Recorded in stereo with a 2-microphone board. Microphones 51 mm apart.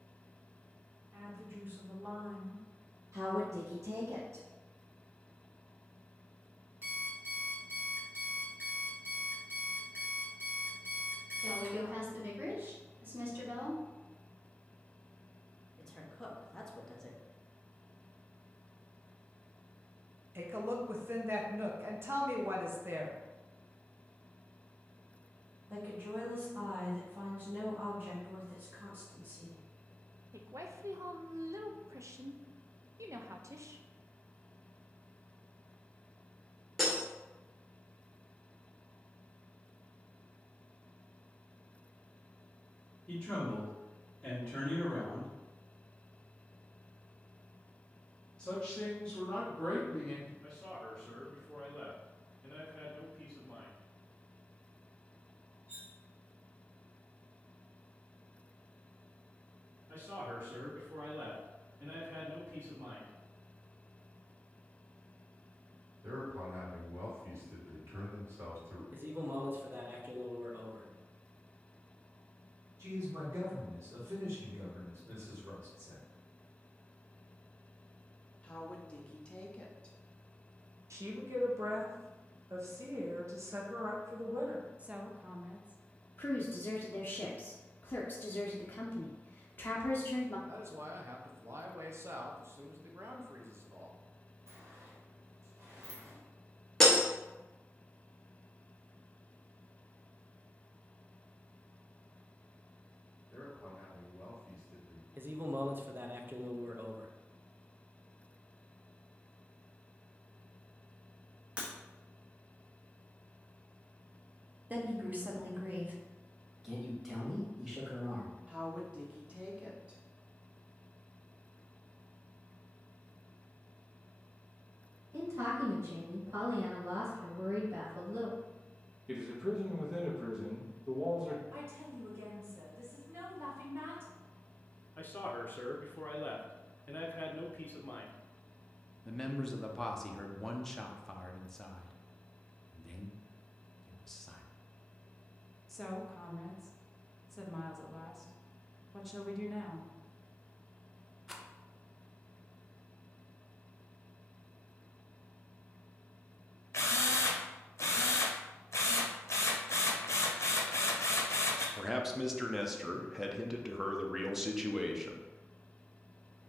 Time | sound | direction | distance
1.1 | a woman speaking | 50° right (ahead or behind) | 2 m
3.1 | a woman speaking | 85° right | 0.9 m
6.8 | an alarm clock | 40° right (ahead or behind) | 1.8 m
11.4 | a woman speaking | 40° right (ahead or behind) | 1.4 m
15.8 | a woman speaking | 10° left (ahead or behind) | 0.9 m
20.4 | a woman speaking | 50° right (ahead or behind) | 0.8 m
25.7 | a woman speaking | 40° right (ahead or behind) | 1.3 m
30.3 | a woman speaking | 75° right (ahead or behind) | 0.5 m
36.8 | breaking glass | 5° right (ahead or behind) | 1.4 m
43.1 | a man speaking | 15° left (ahead or behind) | 1.7 m
48.4 | a woman speaking | 15° left (ahead or behind) | 0.9 m
50.4 | a man speaking | 10° left (ahead or behind) | 0.9 m
55.7 | cutlery clinking | 35° left (ahead or behind) | 1.3 m
59.9 | a man speaking | 45° right (ahead or behind) | 1.8 m
66.0 | a man speaking | 55° right (ahead or behind) | 2 m
68.9 | a man speaking | 40° right (ahead or behind) | 1.0 m
72.8 | a man speaking | 75° right (ahead or behind) | 1.6 m
78.4 | a woman speaking | 20° left (ahead or behind) | 0.8 m
80.9 | a woman speaking | 65° right (ahead or behind) | 1.0 m
84.8 | a woman speaking | 25° right (ahead or behind) | 0.6 m
86.2 | a woman speaking | 35° left (ahead or behind) | 0.6 m
90.5 | a man speaking | 55° right (ahead or behind) | 0.7 m
94.5 | a sliding door | 70° right (ahead or behind) | 1.4 m
96.8 | breaking glass | 10° left (ahead or behind) | 1.0 m
103.3 | a man speaking | 15° left (ahead or behind) | 1.8 m
105.2 | a man speaking | 40° right (ahead or behind) | 0.5 m
111.6 | breaking glass | 20° right (ahead or behind) | 1.0 m
114.7 | a woman speaking | 35° right (ahead or behind) | 1.0 m
116.6 | a man speaking | 10° right (ahead or behind) | 1.8 m
118.5 | a woman speaking | 20° right (ahead or behind) | 1.3 m
125.1 | a woman speaking | 65° right (ahead or behind) | 1.5 m
129.1 | a man speaking | 15° right (ahead or behind) | 1.3 m
131.5 | a woman speaking | 55° right (ahead or behind) | 1.5 m
135.0 | a man speaking | 40° left (ahead or behind) | 0.7 m
139.1 | a man speaking | 10° left (ahead or behind) | 0.6 m
145.7 | a woman speaking | centre (ahead or behind) | 0.8 m
151.3 | a rattle | 5° right (ahead or behind) | 0.5 m
156.7 | a drill | 65° left (ahead or behind) | 0.7 m
161.8 | a man speaking | 5° right (ahead or behind) | 0.6 m